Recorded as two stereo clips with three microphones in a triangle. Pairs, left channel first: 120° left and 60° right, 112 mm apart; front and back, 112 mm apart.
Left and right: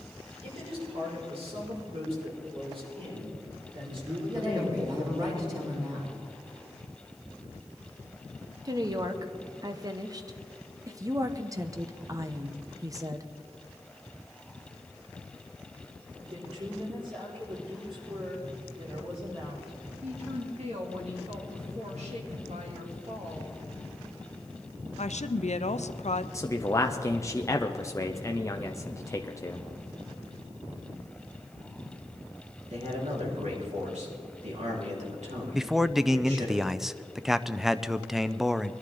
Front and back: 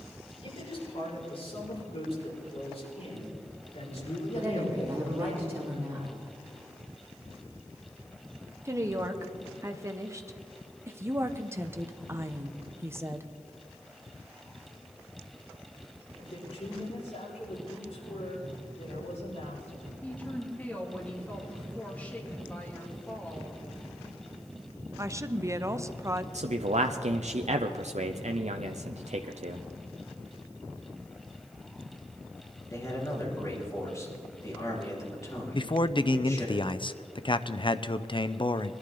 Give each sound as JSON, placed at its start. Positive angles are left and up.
{"t": 0.4, "sound": "a man speaking", "azimuth_deg": -35, "distance_m": 6.5}
{"t": 4.3, "sound": "a woman speaking", "azimuth_deg": -110, "distance_m": 3.5}
{"t": 8.7, "sound": "a woman speaking", "azimuth_deg": -115, "distance_m": 1.1}
{"t": 10.9, "sound": "a woman speaking", "azimuth_deg": -115, "distance_m": 0.9}
{"t": 16.2, "sound": "a woman speaking", "azimuth_deg": -20, "distance_m": 5.5}
{"t": 20.0, "sound": "a woman speaking", "azimuth_deg": -80, "distance_m": 3.0}
{"t": 25.0, "sound": "a woman speaking", "azimuth_deg": 115, "distance_m": 0.7}
{"t": 26.3, "sound": "a man speaking", "azimuth_deg": 180, "distance_m": 0.6}
{"t": 32.7, "sound": "a man speaking", "azimuth_deg": -65, "distance_m": 4.0}
{"t": 35.5, "sound": "a man speaking", "azimuth_deg": 25, "distance_m": 0.5}